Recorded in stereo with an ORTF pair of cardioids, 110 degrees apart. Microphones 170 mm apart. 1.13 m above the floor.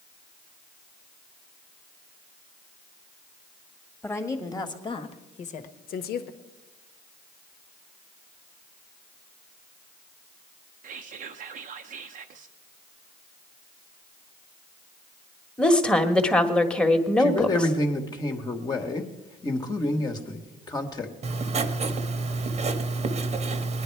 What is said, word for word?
But I needn't ask that, he said, since you've been... This time, the traveler carried no books. She read everything that came her way, including as the context.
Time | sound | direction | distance
4.0 | a woman speaking | 10° left | 1.8 m
10.8 | whispering | 55° right | 0.9 m
15.6 | a woman speaking | 5° left | 1.6 m
17.2 | a man speaking | 20° left | 1.4 m
21.2 | writing | 35° right | 1.2 m